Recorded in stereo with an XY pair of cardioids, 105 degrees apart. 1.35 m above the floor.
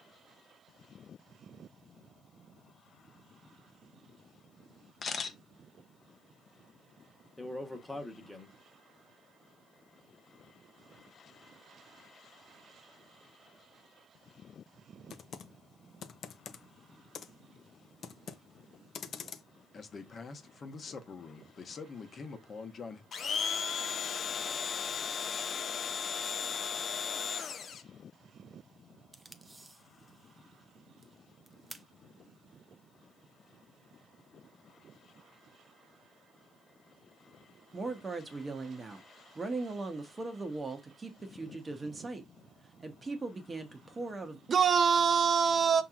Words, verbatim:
They were overclouded again. As they passed from the supper room, they suddenly came upon John. More guards were yelling now, running along the foot of the wall to keep the fugitive in sight, and people began to pour out of... Go!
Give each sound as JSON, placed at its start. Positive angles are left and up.
{"t": 5.0, "sound": "a camera shutter", "azimuth_deg": 40, "distance_m": 0.8}
{"t": 7.4, "sound": "a man speaking", "azimuth_deg": 10, "distance_m": 1.2}
{"t": 15.1, "sound": "typing on a keyboard", "azimuth_deg": 55, "distance_m": 0.5}
{"t": 19.7, "sound": "a man speaking", "azimuth_deg": 45, "distance_m": 1.0}
{"t": 23.1, "sound": "a blender", "azimuth_deg": 50, "distance_m": 0.5}
{"t": 29.1, "sound": "tape being pulled", "azimuth_deg": -15, "distance_m": 0.6}
{"t": 37.7, "sound": "a woman speaking", "azimuth_deg": -25, "distance_m": 0.8}
{"t": 44.5, "sound": "a shout", "azimuth_deg": -40, "distance_m": 0.6}